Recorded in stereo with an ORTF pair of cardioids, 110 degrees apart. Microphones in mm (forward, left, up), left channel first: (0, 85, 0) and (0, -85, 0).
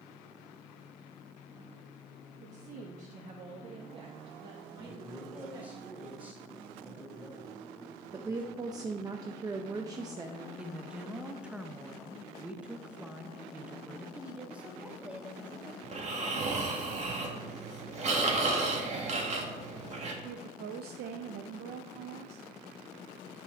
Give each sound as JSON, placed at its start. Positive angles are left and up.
{"t": 2.4, "sound": "a woman speaking", "azimuth_deg": -65, "distance_m": 1.3}
{"t": 4.8, "sound": "a man speaking", "azimuth_deg": -10, "distance_m": 3.5}
{"t": 8.1, "sound": "a woman speaking", "azimuth_deg": -20, "distance_m": 0.7}
{"t": 10.6, "sound": "a woman speaking", "azimuth_deg": -5, "distance_m": 0.9}
{"t": 14.2, "sound": "a woman speaking", "azimuth_deg": -5, "distance_m": 1.8}
{"t": 15.8, "sound": "snoring", "azimuth_deg": -40, "distance_m": 1.8}
{"t": 20.2, "sound": "a woman speaking", "azimuth_deg": -70, "distance_m": 0.6}